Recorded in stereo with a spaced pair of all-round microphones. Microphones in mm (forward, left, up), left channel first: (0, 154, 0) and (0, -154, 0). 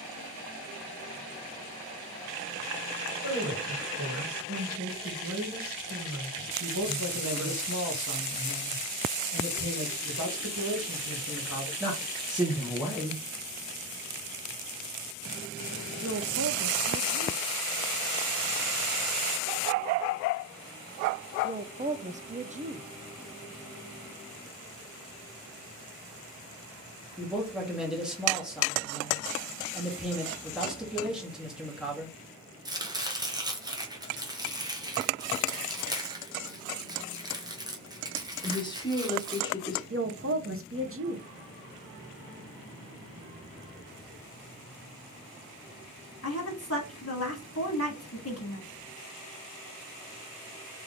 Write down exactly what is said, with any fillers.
We both recommend a small sign and the payment without stipulation to the deposit. Not send him away. No Your fault must be a Jew. We both recommended a small sum of money and the payment without stipulation to Mister Macabre. Monsieur réfléchit. Your fault must be a Jew. I haven't slept for the last four nights from thinking of it.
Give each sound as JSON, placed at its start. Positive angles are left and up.
{"t": 3.2, "sound": "a woman speaking", "side_deg": -55, "distance_m": 2.5}
{"t": 6.6, "sound": "a man speaking", "side_deg": -65, "distance_m": 2.0}
{"t": 11.8, "sound": "a man speaking", "side_deg": -5, "distance_m": 1.3}
{"t": 16.0, "sound": "a woman speaking", "side_deg": -55, "distance_m": 0.7}
{"t": 21.4, "sound": "a woman speaking", "side_deg": -25, "distance_m": 0.5}
{"t": 27.2, "sound": "a man speaking", "side_deg": 0, "distance_m": 1.7}
{"t": 32.6, "sound": "chopping", "side_deg": -15, "distance_m": 1.0}
{"t": 38.4, "sound": "a woman speaking", "side_deg": 15, "distance_m": 1.5}
{"t": 39.9, "sound": "a woman speaking", "side_deg": -45, "distance_m": 0.9}
{"t": 46.2, "sound": "a woman speaking", "side_deg": 60, "distance_m": 1.2}